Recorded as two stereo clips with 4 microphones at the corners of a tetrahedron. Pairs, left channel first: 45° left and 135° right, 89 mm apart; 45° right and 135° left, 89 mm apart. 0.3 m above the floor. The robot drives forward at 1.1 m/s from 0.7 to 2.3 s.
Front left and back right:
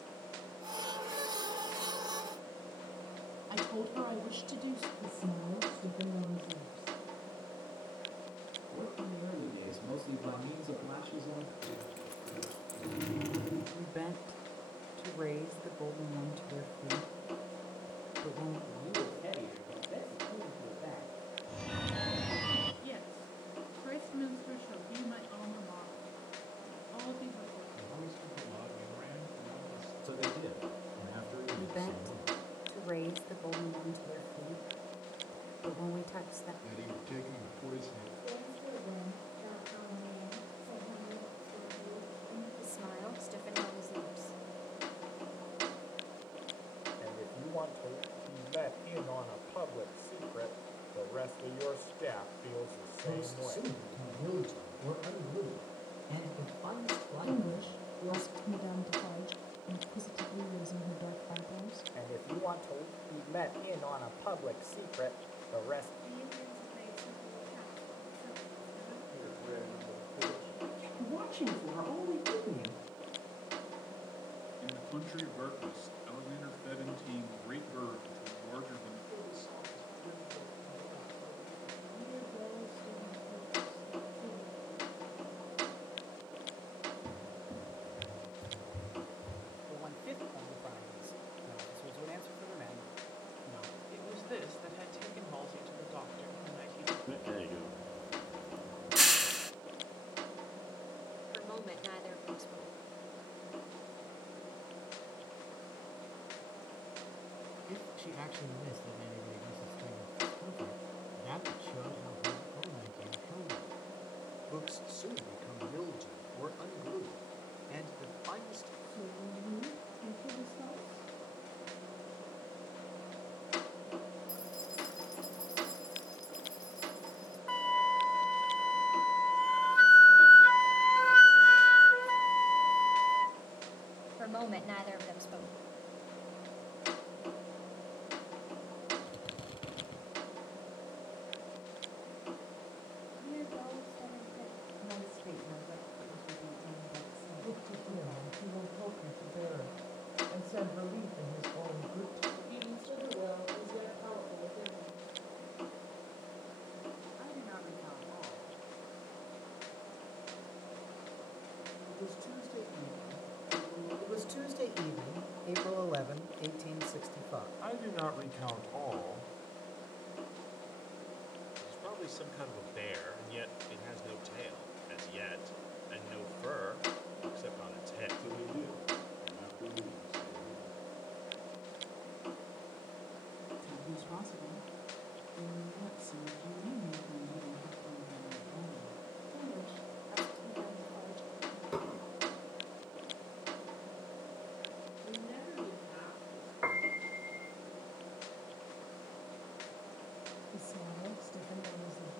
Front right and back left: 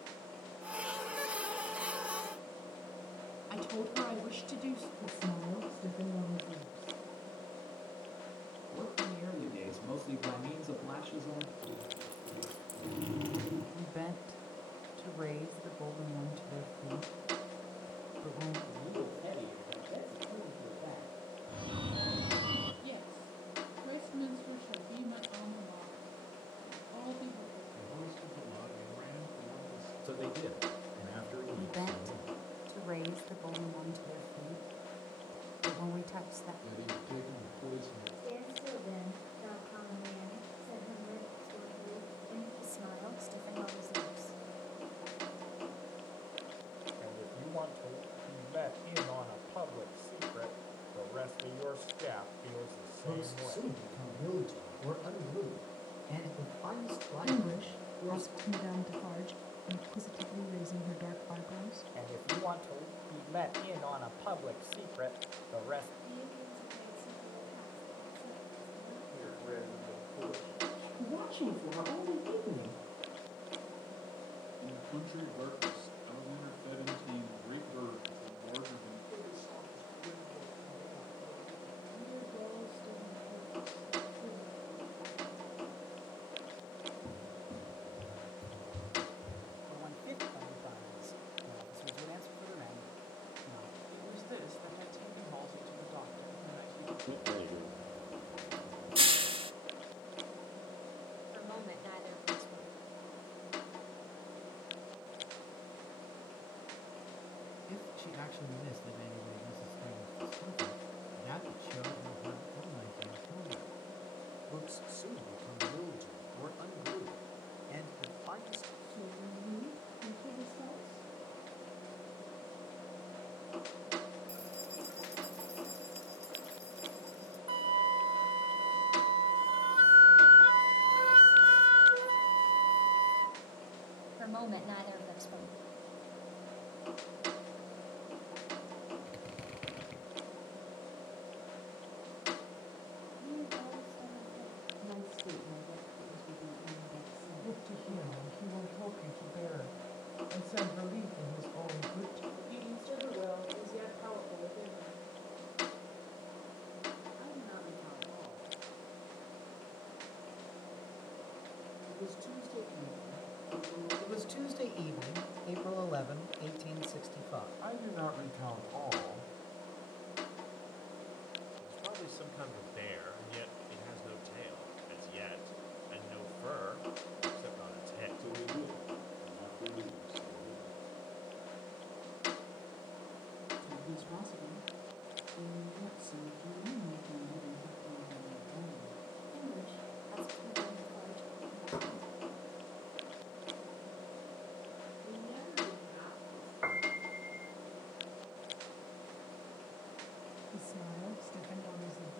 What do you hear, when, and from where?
3.5 s a woman speaking: 125° right, 3 m
5.0 s a woman speaking: 125° right, 5 m
8.7 s a man speaking: 130° right, 7 m
11.6 s dripping: 130° left, 4.5 m
13.7 s a woman speaking: straight behind, 1.0 m
18.7 s a man speaking: 130° left, 7 m
21.5 s a phone ringing: 130° left, 1.1 m
22.8 s a woman speaking: 115° left, 4 m
27.8 s a man speaking: 175° right, 2.5 m
30.0 s a man speaking: 150° right, 3.5 m
31.6 s a woman speaking: 90° left, 1.5 m
36.6 s a man speaking: 135° left, 3.5 m
38.1 s a woman speaking: 150° right, 4.5 m
42.6 s a woman speaking: 145° left, 1.4 m
47.0 s a man speaking: 90° left, 1.3 m
53.0 s a man speaking: 150° right, 7 m
57.2 s a woman speaking: 55° left, 1.7 m
62.0 s a man speaking: 80° left, 1.0 m
66.0 s a woman speaking: 155° left, 5.5 m
69.1 s a man speaking: 160° right, 9 m
70.6 s a woman speaking: 170° left, 6.5 m
74.6 s a man speaking: 135° left, 4 m
79.1 s a woman speaking: 150° right, 6.5 m
81.9 s a woman speaking: 155° left, 9.5 m
87.0 s a cupboard door: 160° left, 7 m
89.7 s a man speaking: 160° left, 1.0 m
93.9 s a woman speaking: 150° left, 1.4 m
97.1 s a rattle: 140° left, 0.7 m
101.3 s a woman speaking: 130° left, 1.3 m
107.7 s a man speaking: 90° right, 1.2 m
114.5 s a man speaking: 155° left, 1.1 m
118.8 s a woman speaking: 155° left, 6 m
124.3 s keys jangling: 85° left, 1.4 m
127.5 s a flute: 125° left, 0.6 m
134.2 s a woman speaking: 155° left, 2.0 m
139.1 s a squeak: 60° left, 2.5 m
143.2 s a woman speaking: 120° left, 1.9 m
144.8 s a woman speaking: 165° left, 2 m
147.4 s a woman speaking: 130° right, 1.5 m
152.3 s a woman speaking: 160° right, 6.5 m
157.2 s a man speaking: 165° left, 3.5 m
161.9 s a man speaking: 100° left, 4 m
164.0 s a man speaking: 115° right, 1.0 m
167.6 s a man speaking: 130° left, 1.5 m
171.6 s a man speaking: 145° left, 1.1 m
178.2 s a man speaking: 140° left, 8 m
183.6 s a woman speaking: 155° left, 3 m
189.3 s a woman speaking: 160° right, 1.9 m
191.7 s dishes clattering: 45° right, 0.8 m
195.0 s a woman speaking: 150° left, 7 m
196.6 s a piano: straight behind, 0.6 m
200.5 s a woman speaking: 40° left, 1.9 m